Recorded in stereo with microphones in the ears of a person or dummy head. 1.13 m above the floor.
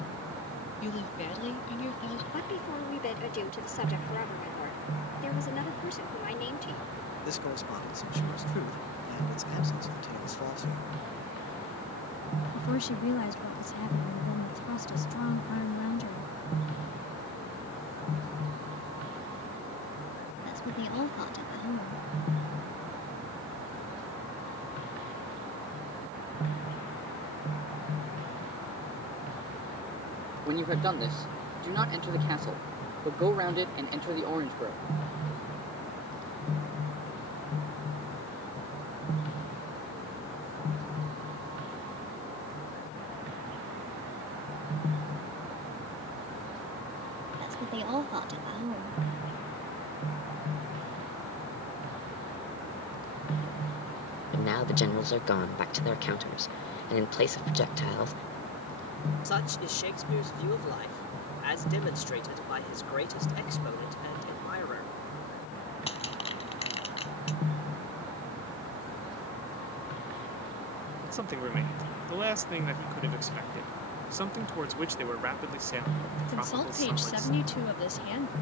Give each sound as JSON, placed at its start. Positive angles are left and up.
{"t": 0.8, "sound": "a woman speaking", "side_deg": 40}
{"t": 2.3, "sound": "a woman speaking", "side_deg": 40}
{"t": 7.2, "sound": "a man speaking", "side_deg": 75}
{"t": 12.5, "sound": "a woman speaking", "side_deg": 70}
{"t": 20.4, "sound": "a woman speaking", "side_deg": 65}
{"t": 30.4, "sound": "a man speaking", "side_deg": -25}
{"t": 47.4, "sound": "a woman speaking", "side_deg": -30}
{"t": 54.3, "sound": "a man speaking", "side_deg": 65}
{"t": 59.2, "sound": "a man speaking", "side_deg": 70}
{"t": 65.9, "sound": "crushing", "side_deg": 25}
{"t": 71.0, "sound": "a man speaking", "side_deg": -10}
{"t": 76.3, "sound": "a woman speaking", "side_deg": 75}